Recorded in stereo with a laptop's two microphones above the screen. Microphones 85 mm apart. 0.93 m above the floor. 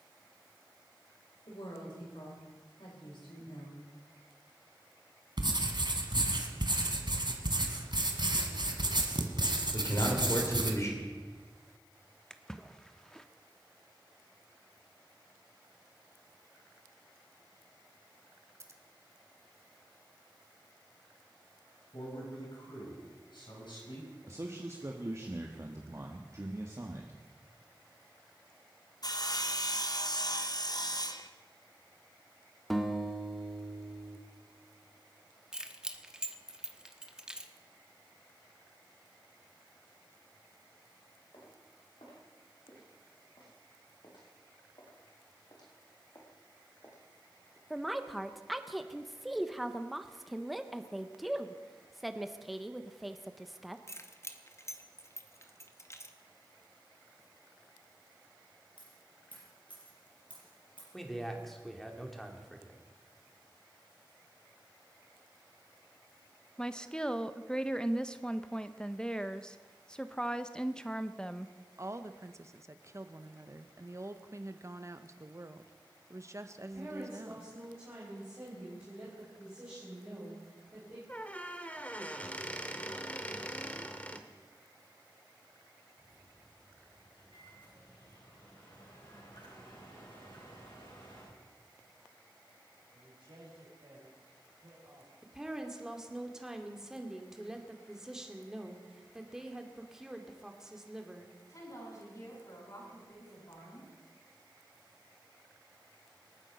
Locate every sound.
1.5 s a woman speaking: 80° left, 5 m
5.4 s writing: 65° right (ahead or behind), 1.6 m
9.7 s a man speaking: 35° left (ahead or behind), 3 m
12.3 s a splash: 5° left (ahead or behind), 0.9 m
18.6 s scissors: 35° right (ahead or behind), 1.5 m
21.9 s a man speaking: 65° left (ahead or behind), 6 m
24.2 s a man speaking: 35° right (ahead or behind), 1.4 m
29.0 s sawing: 50° left (ahead or behind), 0.9 m
32.7 s a guitar: centre (ahead or behind), 1.7 m
35.5 s keys jangling: 10° right (ahead or behind), 1.0 m
41.3 s footsteps: 75° left (ahead or behind), 7 m; by 47.6 s 15° left (ahead or behind), 1.5 m
47.7 s a woman speaking: centre (ahead or behind), 0.7 m
53.9 s keys jangling: 35° left (ahead or behind), 0.8 m
58.8 s a dropped coin: 75° left (ahead or behind), 4.5 m
60.9 s a man speaking: 5° left (ahead or behind), 2.5 m
66.6 s a woman speaking: 10° left (ahead or behind), 0.8 m
71.8 s a woman speaking: 35° right (ahead or behind), 0.9 m
76.6 s a woman speaking: 30° right (ahead or behind), 4 m
81.1 s a squeak: 15° left (ahead or behind), 0.9 m
86.0 s a microwave: 75° left (ahead or behind), 7.5 m
92.9 s a man speaking: 70° right (ahead or behind), 5.5 m
95.2 s a woman speaking: 5° right (ahead or behind), 2.5 m
101.5 s a woman speaking: 50° left (ahead or behind), 9.5 m